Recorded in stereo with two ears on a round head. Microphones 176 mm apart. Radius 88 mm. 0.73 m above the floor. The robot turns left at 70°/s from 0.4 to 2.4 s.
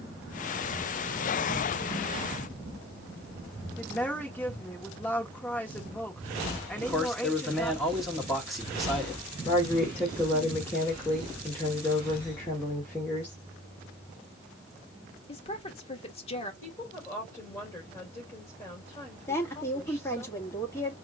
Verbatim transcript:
Did Mary give me with loud cries invoked? And of course, there was the man always on the box seat beside it. Marguerite took the letter mechanically and turned it over in her trembling fingers. His preference for Fitzgerald. People have often wondered how Dickens found time to Then at the open French window appeared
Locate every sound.
3.8 s a woman speaking: 10° left (ahead or behind), 1.3 m
6.8 s a man speaking: centre (ahead or behind), 1.9 m
9.4 s a woman speaking: 10° left (ahead or behind), 2 m
15.3 s a woman speaking: 30° left (ahead or behind), 1.2 m
16.6 s a woman speaking: 15° left (ahead or behind), 2.5 m
19.3 s a woman speaking: 15° left (ahead or behind), 1.6 m